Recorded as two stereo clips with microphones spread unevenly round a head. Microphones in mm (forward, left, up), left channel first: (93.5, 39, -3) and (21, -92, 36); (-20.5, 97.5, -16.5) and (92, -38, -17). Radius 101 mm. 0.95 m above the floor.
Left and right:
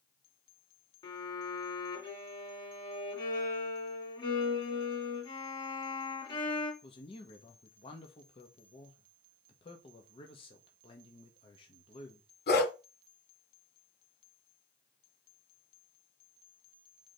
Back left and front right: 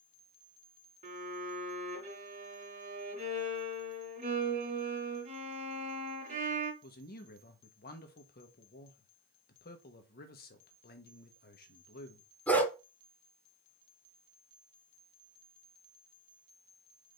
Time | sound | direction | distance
1.0 | a violin | 5° right | 2.5 m
6.8 | a man speaking | 105° left | 1.3 m
12.5 | a dog barking | 50° left | 2.5 m